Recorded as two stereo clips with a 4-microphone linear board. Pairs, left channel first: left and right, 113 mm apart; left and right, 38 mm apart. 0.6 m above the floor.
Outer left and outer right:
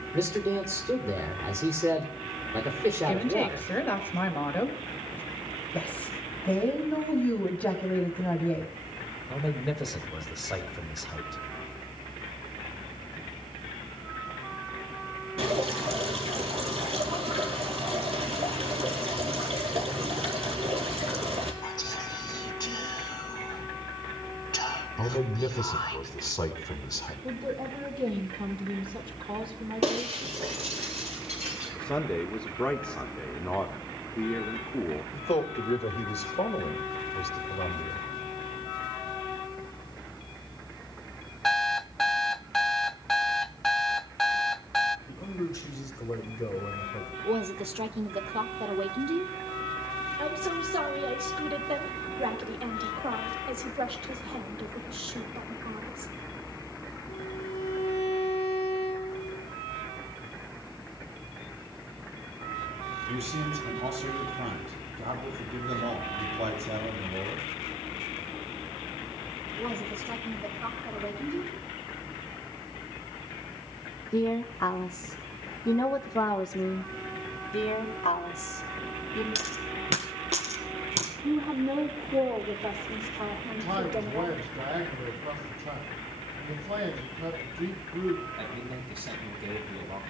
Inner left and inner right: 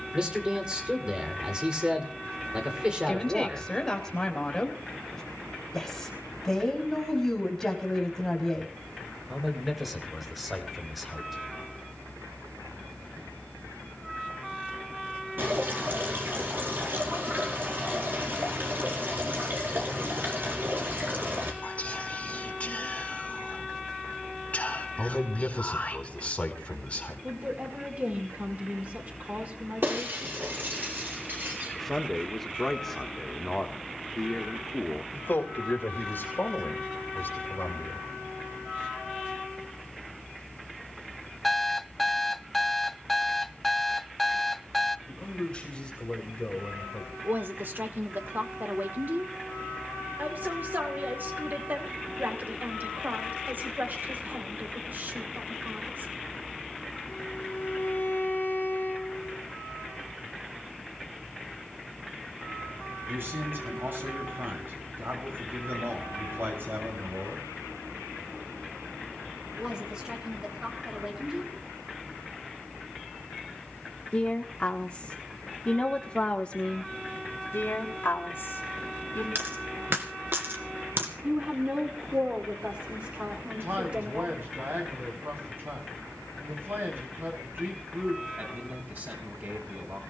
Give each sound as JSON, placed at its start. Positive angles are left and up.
{"t": 0.1, "sound": "a man speaking", "side_deg": -25, "distance_m": 2.5}
{"t": 3.1, "sound": "a woman speaking", "side_deg": 15, "distance_m": 4.0}
{"t": 5.7, "sound": "a woman speaking", "side_deg": 15, "distance_m": 5.0}
{"t": 9.3, "sound": "a man speaking", "side_deg": 0, "distance_m": 3.5}
{"t": 15.4, "sound": "dripping", "side_deg": -65, "distance_m": 5.0}
{"t": 21.6, "sound": "whispering", "side_deg": 40, "distance_m": 4.0}
{"t": 25.0, "sound": "a man speaking", "side_deg": 35, "distance_m": 4.0}
{"t": 27.2, "sound": "a woman speaking", "side_deg": -50, "distance_m": 4.5}
{"t": 29.8, "sound": "breaking glass", "side_deg": -70, "distance_m": 6.0}
{"t": 31.8, "sound": "a man speaking", "side_deg": 10, "distance_m": 1.2}
{"t": 35.1, "sound": "a man speaking", "side_deg": 70, "distance_m": 3.0}
{"t": 41.4, "sound": "an alarm clock", "side_deg": 5, "distance_m": 0.6}
{"t": 45.1, "sound": "a man speaking", "side_deg": 30, "distance_m": 3.0}
{"t": 47.2, "sound": "a woman speaking", "side_deg": -60, "distance_m": 1.4}
{"t": 50.2, "sound": "a woman speaking", "side_deg": -55, "distance_m": 2.5}
{"t": 57.1, "sound": "a violin", "side_deg": 70, "distance_m": 4.0}
{"t": 63.1, "sound": "a man speaking", "side_deg": -80, "distance_m": 5.5}
{"t": 69.6, "sound": "a woman speaking", "side_deg": -20, "distance_m": 7.0}
{"t": 74.1, "sound": "a woman speaking", "side_deg": 35, "distance_m": 1.1}
{"t": 77.5, "sound": "a woman speaking", "side_deg": 80, "distance_m": 3.0}
{"t": 79.3, "sound": "a dropped coin", "side_deg": -80, "distance_m": 2.0}
{"t": 81.2, "sound": "a woman speaking", "side_deg": -40, "distance_m": 2.0}
{"t": 83.5, "sound": "a man speaking", "side_deg": -80, "distance_m": 5.5}
{"t": 88.4, "sound": "a man speaking", "side_deg": -55, "distance_m": 6.5}